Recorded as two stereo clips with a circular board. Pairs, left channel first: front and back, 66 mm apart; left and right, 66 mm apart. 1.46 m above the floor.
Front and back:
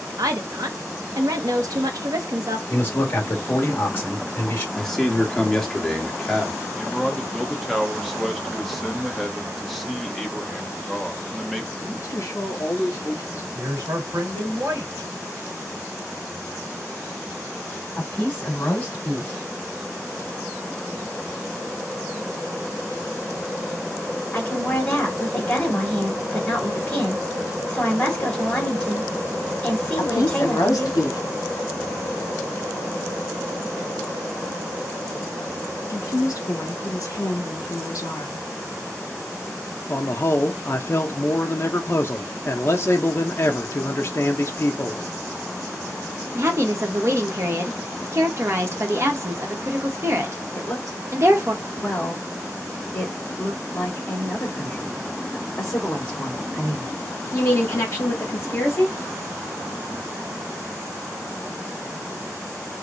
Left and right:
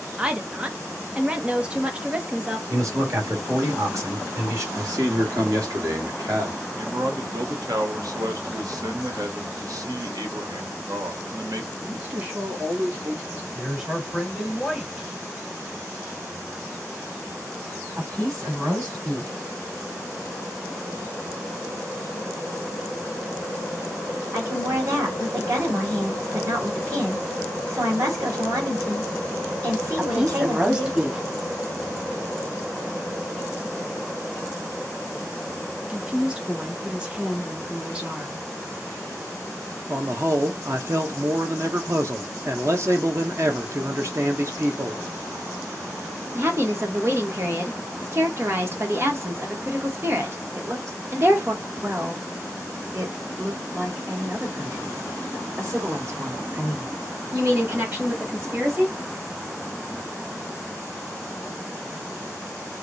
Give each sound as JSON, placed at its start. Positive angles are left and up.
{"t": 0.2, "sound": "a woman speaking", "azimuth_deg": -160, "distance_m": 0.8}
{"t": 2.7, "sound": "a man speaking", "azimuth_deg": -55, "distance_m": 1.7}
{"t": 4.8, "sound": "a man speaking", "azimuth_deg": -80, "distance_m": 1.4}
{"t": 6.8, "sound": "a man speaking", "azimuth_deg": -90, "distance_m": 1.0}
{"t": 11.8, "sound": "a man speaking", "azimuth_deg": -35, "distance_m": 2.5}
{"t": 13.5, "sound": "a man speaking", "azimuth_deg": -170, "distance_m": 1.6}
{"t": 18.0, "sound": "a woman speaking", "azimuth_deg": -65, "distance_m": 3.0}
{"t": 24.3, "sound": "a woman speaking", "azimuth_deg": -65, "distance_m": 2.5}
{"t": 30.0, "sound": "a woman speaking", "azimuth_deg": -15, "distance_m": 1.0}
{"t": 35.8, "sound": "a woman speaking", "azimuth_deg": -25, "distance_m": 1.6}
{"t": 39.9, "sound": "a man speaking", "azimuth_deg": -50, "distance_m": 0.5}
{"t": 46.4, "sound": "a woman speaking", "azimuth_deg": -135, "distance_m": 1.0}
{"t": 50.5, "sound": "a woman speaking", "azimuth_deg": -55, "distance_m": 2.0}
{"t": 57.3, "sound": "a woman speaking", "azimuth_deg": -45, "distance_m": 2.0}